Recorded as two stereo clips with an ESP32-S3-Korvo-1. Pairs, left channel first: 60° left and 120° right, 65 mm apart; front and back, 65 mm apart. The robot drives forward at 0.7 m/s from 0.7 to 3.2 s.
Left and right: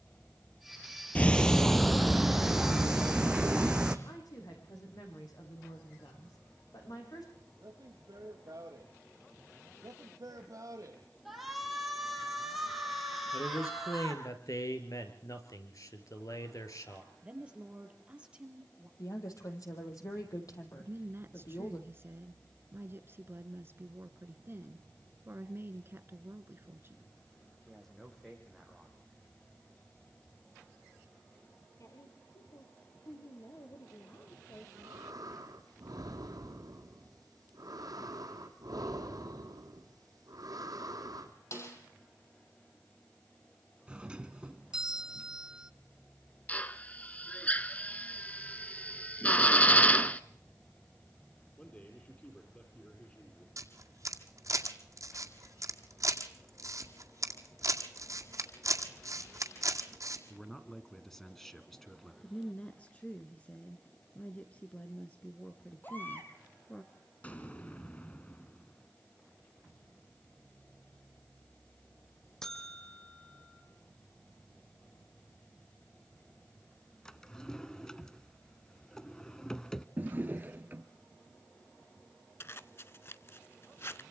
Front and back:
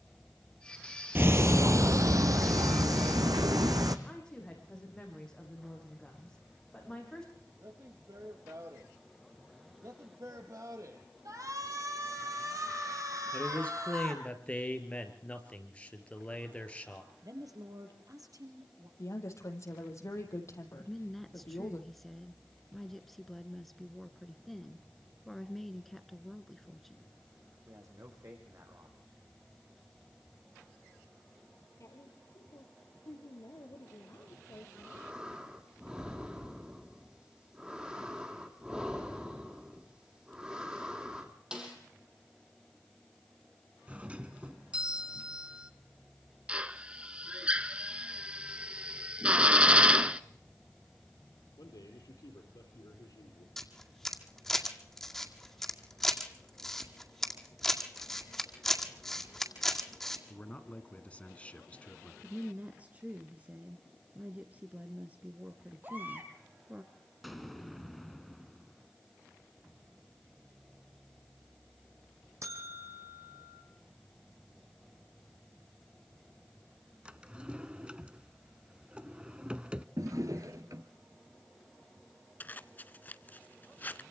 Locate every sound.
1.1 s ticking: 125° left, 0.8 m; by 4.0 s 160° left, 2.0 m
4.0 s a woman speaking: 75° left, 7.5 m
7.5 s a man speaking: 150° right, 5 m
11.2 s a shout: 150° left, 5 m
13.3 s a man speaking: 65° left, 3 m
17.2 s a woman speaking: 170° left, 4 m
19.0 s a woman speaking: 35° left, 4 m
20.8 s a woman speaking: 90° right, 1.9 m
27.7 s a man speaking: 145° left, 6 m
31.8 s a woman speaking: 30° left, 3 m
34.5 s breathing: 105° right, 2.5 m
41.5 s a snare drum: 100° left, 5 m
43.9 s a doorbell: 160° right, 1.5 m
46.5 s a drill: 115° left, 0.8 m
51.6 s a man speaking: 5° right, 4 m
53.6 s a camera shutter: 85° right, 2 m
60.3 s a man speaking: 15° right, 1.8 m
62.2 s a woman speaking: 120° left, 1.5 m
65.8 s a baby crying: 120° left, 2.5 m
67.2 s an explosion: 90° left, 1.7 m
72.4 s a buzzer: 140° left, 2.5 m
77.0 s a drawer: 130° left, 0.6 m
80.0 s a drawer: 175° right, 1.2 m
82.4 s a zipper: 45° left, 0.7 m